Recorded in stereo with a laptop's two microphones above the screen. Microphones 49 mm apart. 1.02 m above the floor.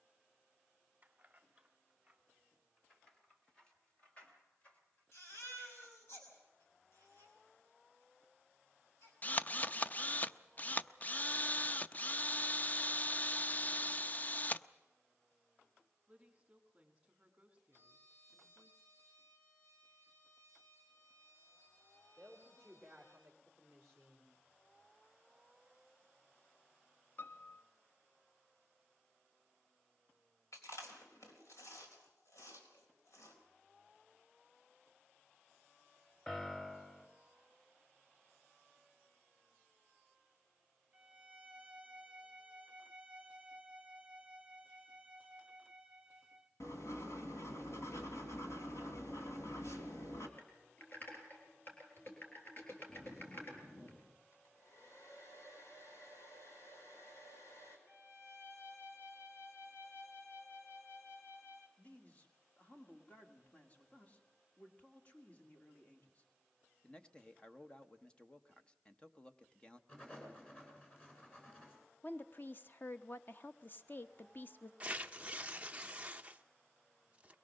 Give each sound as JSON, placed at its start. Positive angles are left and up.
{"t": 1.0, "sound": "keys jangling", "side_deg": -30, "distance_m": 1.6}
{"t": 5.1, "sound": "a baby crying", "side_deg": 60, "distance_m": 5.0}
{"t": 9.2, "sound": "a drill", "side_deg": 35, "distance_m": 0.5}
{"t": 16.1, "sound": "a woman speaking", "side_deg": -20, "distance_m": 2.5}
{"t": 17.7, "sound": "a trumpet", "side_deg": 60, "distance_m": 8.0}
{"t": 22.2, "sound": "a woman speaking", "side_deg": 10, "distance_m": 2.5}
{"t": 27.2, "sound": "a piano", "side_deg": 45, "distance_m": 0.5}
{"t": 30.5, "sound": "chewing", "side_deg": 85, "distance_m": 3.5}
{"t": 36.3, "sound": "a piano", "side_deg": 20, "distance_m": 2.5}
{"t": 40.9, "sound": "a violin", "side_deg": -25, "distance_m": 1.2}
{"t": 46.6, "sound": "writing", "side_deg": 75, "distance_m": 2.5}
{"t": 50.4, "sound": "typing on a keyboard", "side_deg": 40, "distance_m": 3.5}
{"t": 52.9, "sound": "a zipper", "side_deg": 70, "distance_m": 6.5}
{"t": 54.3, "sound": "a hair dryer", "side_deg": 80, "distance_m": 4.5}
{"t": 57.9, "sound": "a violin", "side_deg": 65, "distance_m": 2.0}
{"t": 61.8, "sound": "a man speaking", "side_deg": 30, "distance_m": 1.8}
{"t": 66.8, "sound": "a man speaking", "side_deg": 20, "distance_m": 0.7}
{"t": 69.9, "sound": "writing", "side_deg": 35, "distance_m": 7.5}
{"t": 72.0, "sound": "a woman speaking", "side_deg": 45, "distance_m": 1.0}
{"t": 74.8, "sound": "tearing paper", "side_deg": -25, "distance_m": 0.5}